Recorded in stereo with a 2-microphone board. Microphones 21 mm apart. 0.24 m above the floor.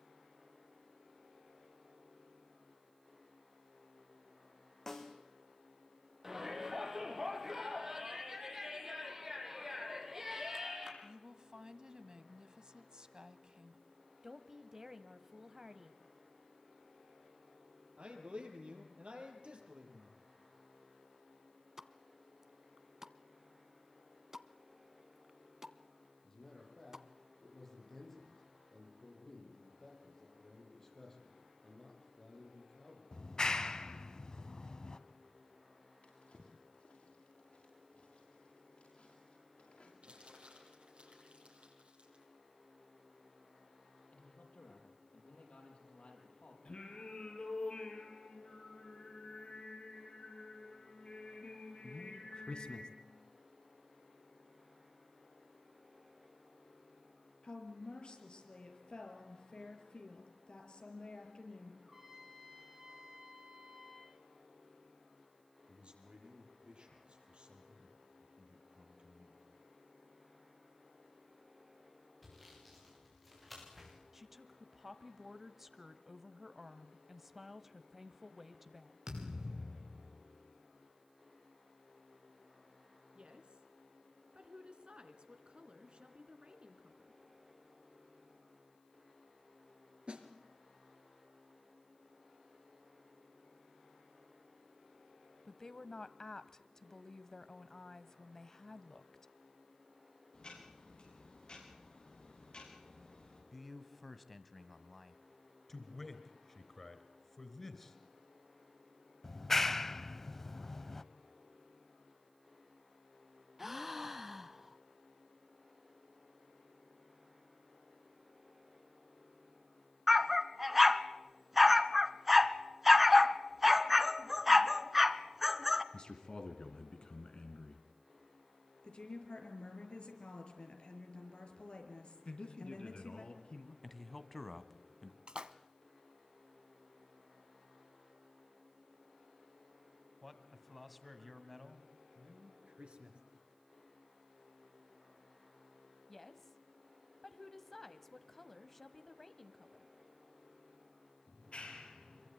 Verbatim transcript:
Find it a magnificent Sky King. Don't be daring or foolhardy. I ain't believe in you, and I ain't disbelieving you. As a matter of fact, it was the Denzies and the Queen and the Beckers that were under discussion, and not flying in the cowboy. Christmas. How mercilessly it fell on the fair field that Sunday afternoon. He was waiting with patience for something he had come to meet. She took her poppy-bordered skirt over her arm and smiled her thankful way to bed. Yes, but who decides what color shall be the reigning color? But they were not apt to believe their own eyes when they had looked. You first entering on life. To wed, she cried, for this. Mister Fothergill had become angry. The junior partner murmured his acknowledgement of Henry Dunbar's politeness. And if he and did it at all, he... And he helped her up and... What, a philosopher of your metal? Christmas. Yes, but who decides what color shall be the reigning color?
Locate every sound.
4.9 s a snare drum: 20° left (ahead or behind), 3.5 m
6.2 s a shout: 20° right (ahead or behind), 7 m
11.0 s a woman speaking: 40° right (ahead or behind), 1.7 m
14.2 s a woman speaking: 25° right (ahead or behind), 1.1 m
18.0 s a man speaking: 75° right (ahead or behind), 6.5 m
21.8 s a pop: 25° right (ahead or behind), 1.0 m
26.2 s a man speaking: 20° left (ahead or behind), 9 m
33.1 s a clap: 40° left (ahead or behind), 1.8 m
36.0 s a drawer: 75° left (ahead or behind), 7 m
40.0 s crumpling: 80° right, 7 m
44.1 s a man speaking: 75° left (ahead or behind), 7 m
46.6 s singing: 65° left (ahead or behind), 5.5 m
51.8 s a man speaking: 55° left (ahead or behind), 2.5 m
57.4 s a woman speaking: 55° left (ahead or behind), 5.5 m
61.8 s a trumpet: 10° right (ahead or behind), 10 m
65.7 s a man speaking: 65° right (ahead or behind), 7 m
72.2 s sawing: centre (ahead or behind), 9.5 m
74.1 s a woman speaking: 15° right (ahead or behind), 1.1 m
79.1 s a thud: 35° right (ahead or behind), 7.5 m
83.2 s a woman speaking: 60° right (ahead or behind), 3 m
90.1 s a snare drum: 70° right (ahead or behind), 3.5 m
95.5 s a woman speaking: 25° left (ahead or behind), 1.1 m
100.3 s ticking: 55° left (ahead or behind), 8 m
103.5 s a man speaking: 5° left (ahead or behind), 1.2 m
105.7 s a man speaking: 10° left (ahead or behind), 3 m
109.2 s a clap: 15° left (ahead or behind), 0.7 m
113.6 s a gasp: 10° right (ahead or behind), 0.6 m
120.1 s a dog barking: 10° right (ahead or behind), 1.0 m
125.9 s a man speaking: 50° left (ahead or behind), 2 m
128.8 s a woman speaking: 60° left (ahead or behind), 5.5 m
132.2 s a man speaking: 60° left (ahead or behind), 2 m
133.8 s a man speaking: 10° left (ahead or behind), 1.4 m
135.3 s a splash: 55° right (ahead or behind), 1.1 m
140.2 s a man speaking: centre (ahead or behind), 1.9 m
142.2 s a man speaking: 70° right (ahead or behind), 4.5 m
146.1 s a woman speaking: 15° left (ahead or behind), 1.3 m
151.3 s a clap: 75° left (ahead or behind), 5.5 m